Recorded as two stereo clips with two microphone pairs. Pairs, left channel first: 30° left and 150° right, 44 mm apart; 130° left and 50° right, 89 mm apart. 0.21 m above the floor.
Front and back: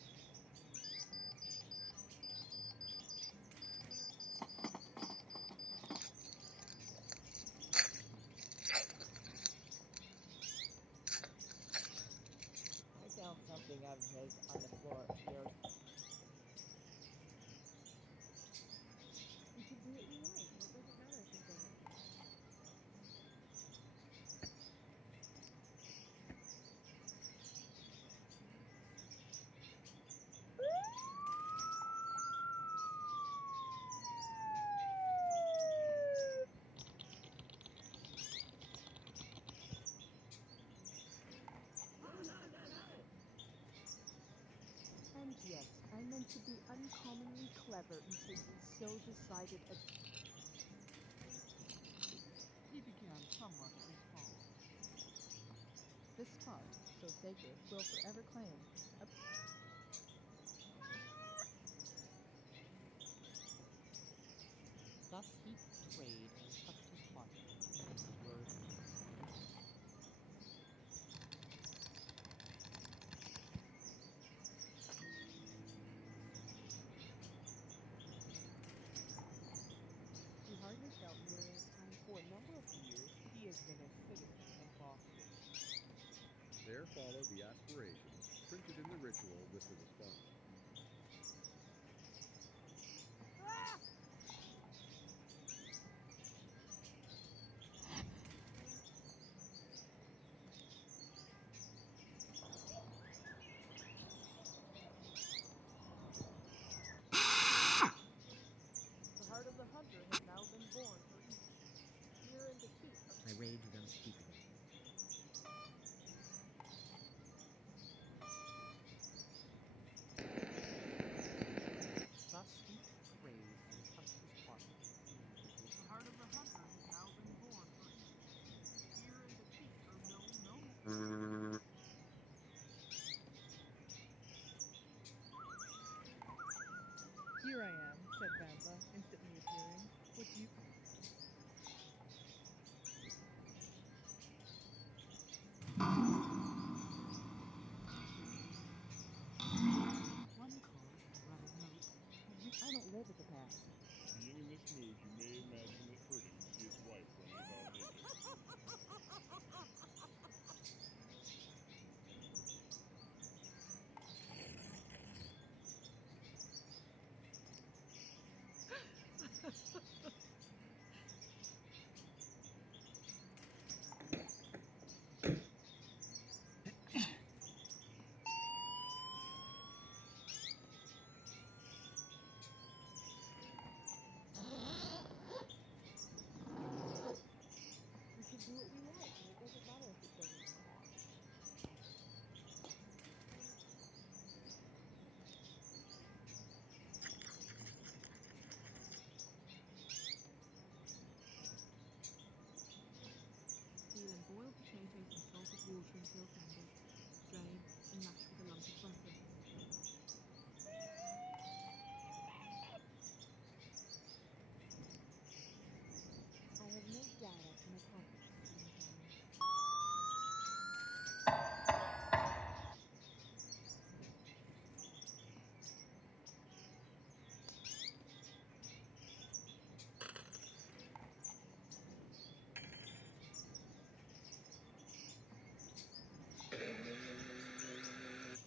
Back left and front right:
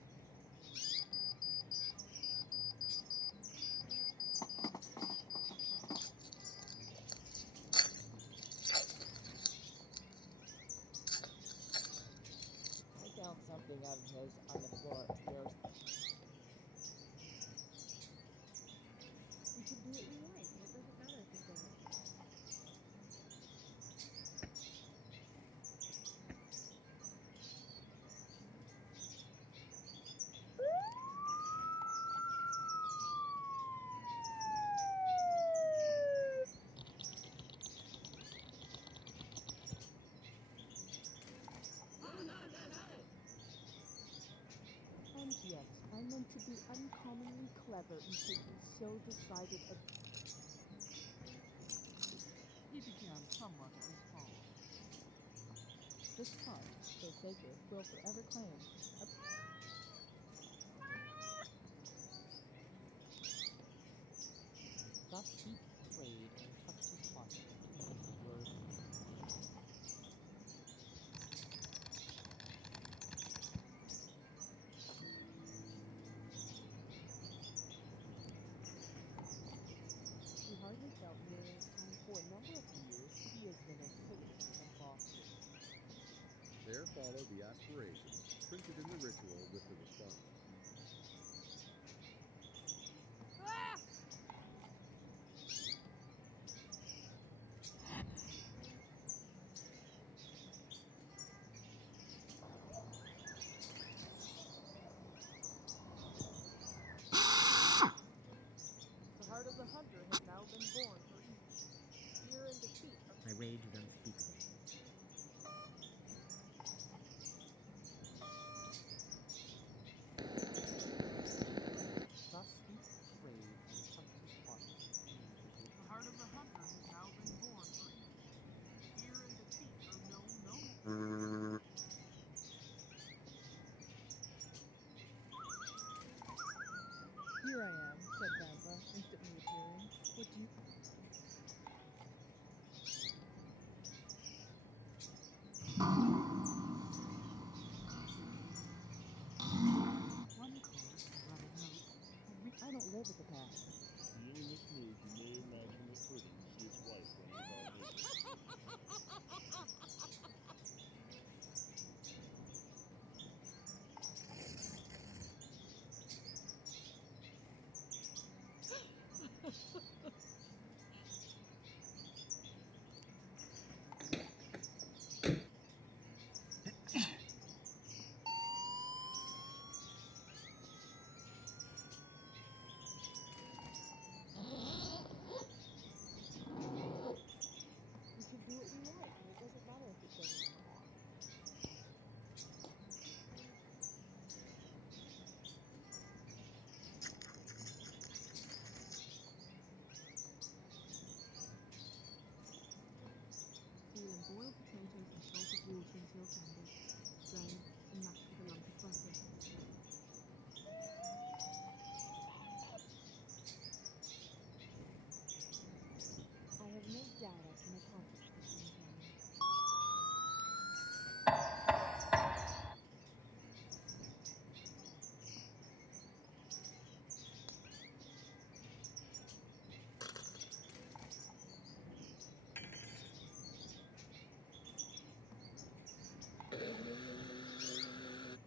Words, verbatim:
I found something of his on the floor upstairs. You can do it when you like. It doesn't matter if you finish. And yet, I meant to be uncommonly clever in taking so decided a... He began somewhat as follows. This spot, so sacred, will forever claim a... Thus each prayed and tucked his heart into the word of God. He hardly felt nearly as kind. For a number of years, he has been exhibiting in Boston. There follow the aspirations printed in the ritual with the response. Ah! The heart of the hunter has now been born for each. Fear and defeat of... My rage is unspeakable. Thus each prayed and tucked his heart into the... The heart of the hunter has now been born for each. Fear and defeat are known no more. Here I am, said Bantha, instantly appearing. What do you... One card read a note. I don't live at the pad. Being in this mood, you may imagine it hurting to see his wife running about naked. We can do what we like, and it doesn't matter if it finish or not. Peel and boil potatoes in salted water until tender. Drain and mash with a lump of butter. I have no doubt I can accomplish this in time.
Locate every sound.
0.8 s an alarm clock: 110° left
6.0 s tearing paper: 150° left
12.9 s a woman speaking: 170° left
14.5 s knocking: 170° left
19.6 s a woman speaking: 20° left
24.4 s a drawer: 20° left
30.6 s a siren: 80° left; by 36.5 s 45° left
36.5 s typing on a keyboard: 155° left
42.0 s a shout: 150° right
45.1 s a woman speaking: 105° left
49.9 s keys jangling: 95° right
52.7 s a woman speaking: 70° left
56.2 s a woman speaking: 120° left
59.2 s a cat meowing: 20° left
65.1 s a man speaking: 100° left
67.8 s an explosion: 120° left
71.0 s typing on a keyboard: 170° right
74.8 s a microwave: 130° left
80.5 s a woman speaking: 105° left
82.1 s a woman speaking: 90° left
86.7 s a man speaking: 15° right
93.4 s a scream: 40° left
97.8 s a whoosh: straight behind
102.4 s a bird: 75° left
107.1 s a drill: 55° right
109.2 s a woman speaking: 10° left
113.2 s a man speaking: 60° left
115.4 s a doorbell: 65° right
120.2 s a pop: 85° right
122.3 s a man speaking: 130° left
125.8 s a woman speaking: 165° right
130.8 s typing on a keyboard: 85° left
135.3 s a bird: 45° left
137.4 s a woman speaking: 165° left
139.5 s a bell: 165° left
145.6 s dripping: 40° right
150.4 s a woman speaking: 75° left
152.6 s a woman speaking: 80° left
154.1 s a man speaking: 135° left
157.3 s laughter: 155° right
164.2 s tearing paper: straight ahead
168.7 s a giggle: 130° left
174.0 s a door slam: 140° right
176.7 s a sneeze: 15° left
178.3 s a siren: 15° right; by 184.2 s 20° left
184.3 s a zipper: 110° left
188.2 s a woman speaking: straight ahead
191.6 s an explosion: 130° left
197.0 s scissors: 175° left
203.9 s a woman speaking: 150° left
210.7 s a scream: 155° left
216.6 s a woman speaking: 15° left
219.4 s a siren: 105° left; by 222.3 s 110° left
221.3 s knocking: 15° left
227.5 s a finger snap: 15° left
230.0 s a dropped coin: 165° left
232.6 s cutlery clinking: 170° right
236.5 s a blender: 110° left